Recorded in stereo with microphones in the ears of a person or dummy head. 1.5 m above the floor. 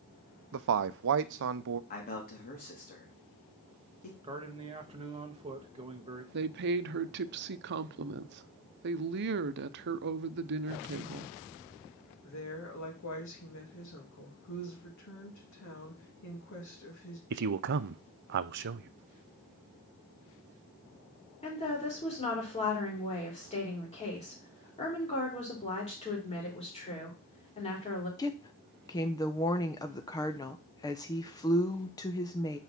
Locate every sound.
0.5 s a man speaking: 70° right (ahead or behind), 0.6 m
1.9 s a man speaking: 40° left (ahead or behind), 3 m
4.2 s a man speaking: 25° right (ahead or behind), 1.3 m
6.3 s a woman speaking: 55° right (ahead or behind), 0.6 m
12.2 s a woman speaking: 60° left (ahead or behind), 3 m
17.3 s a man speaking: 55° right (ahead or behind), 0.5 m
21.4 s a woman speaking: 25° left (ahead or behind), 3.5 m
28.2 s a woman speaking: 15° left (ahead or behind), 0.8 m